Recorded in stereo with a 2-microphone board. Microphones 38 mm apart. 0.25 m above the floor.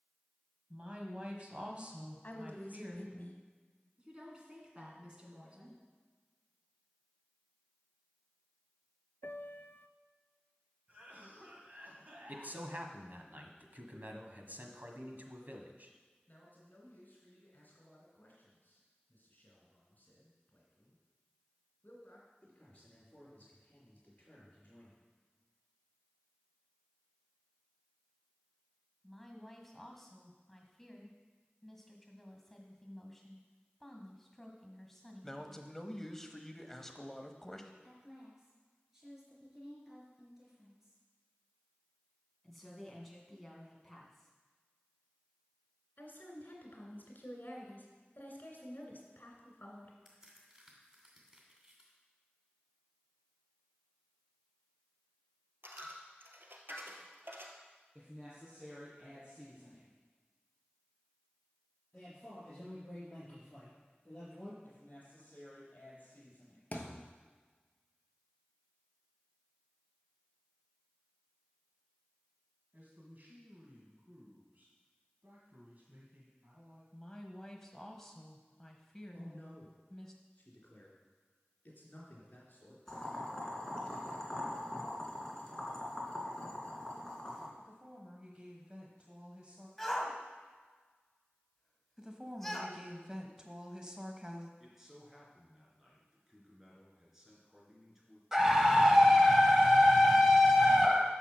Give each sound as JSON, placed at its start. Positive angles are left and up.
{"t": 0.7, "sound": "a woman speaking", "side_deg": -30, "distance_m": 1.9}
{"t": 2.2, "sound": "a woman speaking", "side_deg": 50, "distance_m": 1.5}
{"t": 4.0, "sound": "a woman speaking", "side_deg": -20, "distance_m": 2.5}
{"t": 9.2, "sound": "a piano", "side_deg": 65, "distance_m": 0.6}
{"t": 10.9, "sound": "a cough", "side_deg": -45, "distance_m": 1.9}
{"t": 12.3, "sound": "a man speaking", "side_deg": -50, "distance_m": 1.4}
{"t": 16.3, "sound": "a man speaking", "side_deg": 50, "distance_m": 3.0}
{"t": 22.4, "sound": "a man speaking", "side_deg": 35, "distance_m": 5.5}
{"t": 29.0, "sound": "a woman speaking", "side_deg": 5, "distance_m": 1.8}
{"t": 35.2, "sound": "a man speaking", "side_deg": 10, "distance_m": 1.0}
{"t": 37.8, "sound": "a woman speaking", "side_deg": -10, "distance_m": 4.5}
{"t": 42.4, "sound": "a woman speaking", "side_deg": 5, "distance_m": 2.5}
{"t": 46.0, "sound": "a woman speaking", "side_deg": 50, "distance_m": 3.0}
{"t": 50.0, "sound": "a crack", "side_deg": -25, "distance_m": 2.5}
{"t": 55.6, "sound": "a dropped coin", "side_deg": -65, "distance_m": 1.6}
{"t": 58.0, "sound": "a woman speaking", "side_deg": -15, "distance_m": 2.5}
{"t": 61.9, "sound": "a man speaking", "side_deg": 20, "distance_m": 5.0}
{"t": 64.6, "sound": "a woman speaking", "side_deg": 45, "distance_m": 5.5}
{"t": 66.7, "sound": "a thud", "side_deg": 45, "distance_m": 1.3}
{"t": 72.7, "sound": "a man speaking", "side_deg": -50, "distance_m": 2.0}
{"t": 76.9, "sound": "a woman speaking", "side_deg": 10, "distance_m": 1.2}
{"t": 79.1, "sound": "a man speaking", "side_deg": 40, "distance_m": 3.0}
{"t": 82.9, "sound": "boiling", "side_deg": 15, "distance_m": 2.5}
{"t": 87.6, "sound": "a woman speaking", "side_deg": -30, "distance_m": 1.3}
{"t": 89.8, "sound": "a shout", "side_deg": 5, "distance_m": 1.7}
{"t": 92.0, "sound": "a woman speaking", "side_deg": -20, "distance_m": 1.2}
{"t": 94.6, "sound": "a man speaking", "side_deg": -10, "distance_m": 3.0}
{"t": 98.3, "sound": "a scream", "side_deg": -10, "distance_m": 1.0}